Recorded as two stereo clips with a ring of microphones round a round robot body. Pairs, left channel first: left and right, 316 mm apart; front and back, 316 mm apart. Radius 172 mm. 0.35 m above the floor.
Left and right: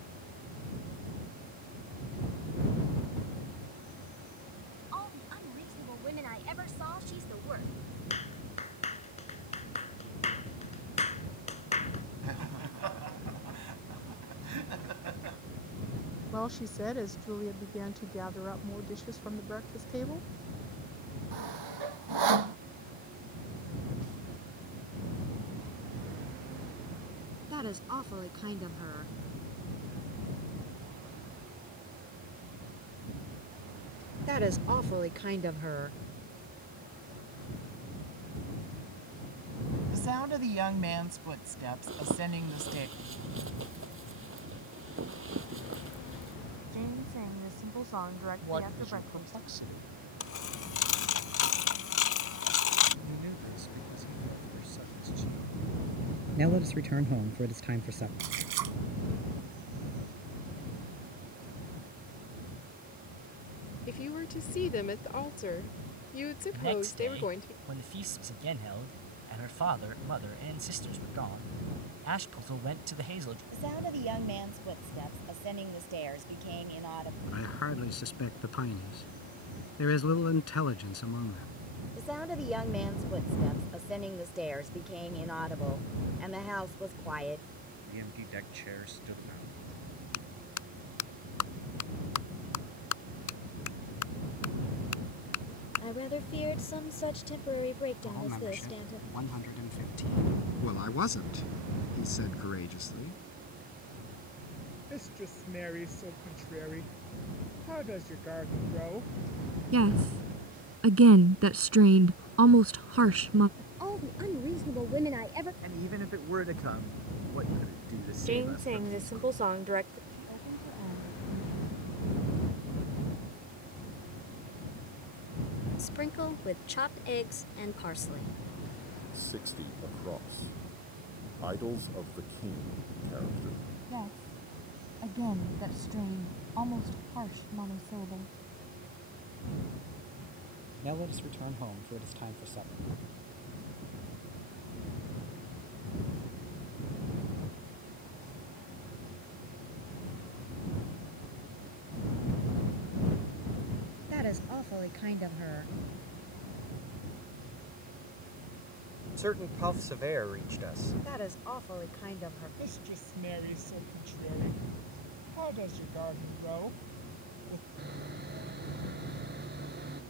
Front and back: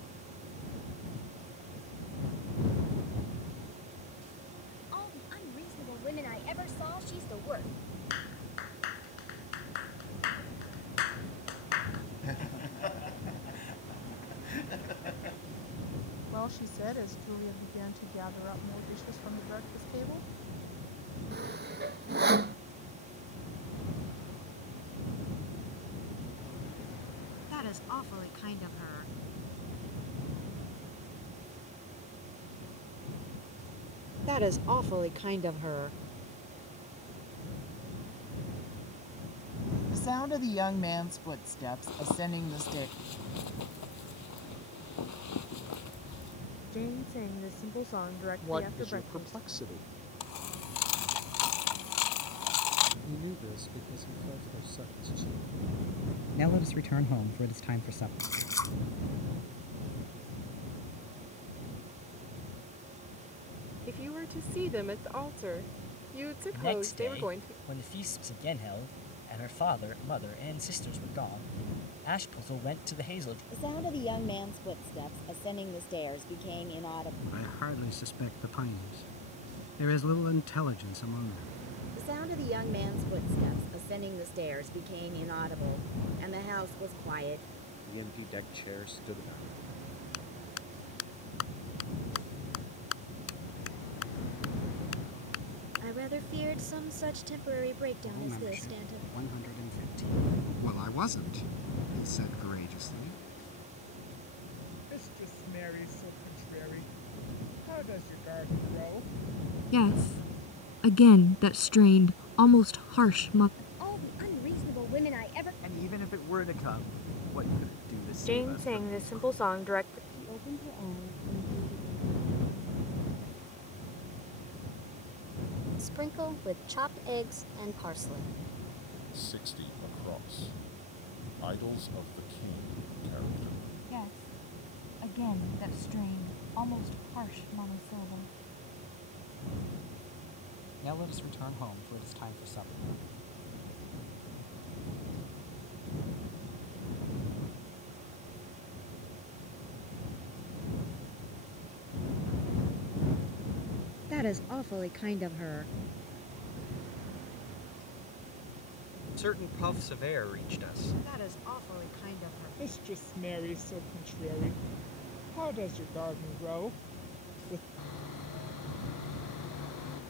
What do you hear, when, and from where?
4.7 s a woman speaking: 55° right; by 7.7 s 80° right
8.1 s a clap: 20° left
12.2 s laughter: 65° right
16.3 s a woman speaking: straight ahead
21.3 s sawing: 120° right
27.5 s a woman speaking: 15° right
34.3 s a woman speaking: 125° right
39.9 s a woman speaking: 80° right
41.9 s a zipper: 40° right
46.7 s a woman speaking: 60° right
48.4 s a man speaking: 90° right
50.2 s a dropped coin: 40° left
53.0 s a man speaking: 105° right
56.4 s a man speaking: 30° right
58.2 s a splash: 80° right
63.9 s a woman speaking: 105° left
66.5 s a man speaking: 60° right
73.5 s a woman speaking: 75° right
77.3 s a man speaking: 45° left
82.0 s a woman speaking: 175° right
87.9 s a man speaking: 75° right
90.1 s a clap: 55° left
95.8 s a woman speaking: 155° left
98.0 s a man speaking: 65° left
100.6 s a man speaking: 40° left
104.9 s a woman speaking: straight ahead
109.7 s a woman speaking: 45° right
113.6 s a woman speaking: 10° right
115.6 s a man speaking: 40° right
118.2 s a woman speaking: 80° right
120.1 s a woman speaking: 80° right
125.8 s a woman speaking: 110° left
129.1 s a man speaking: 10° right
133.9 s a woman speaking: 10° right
140.8 s a man speaking: 20° right
154.1 s a woman speaking: 90° right
159.2 s a man speaking: 10° right
161.1 s a woman speaking: 10° left
162.6 s a woman speaking: 85° right
167.8 s sawing: 30° right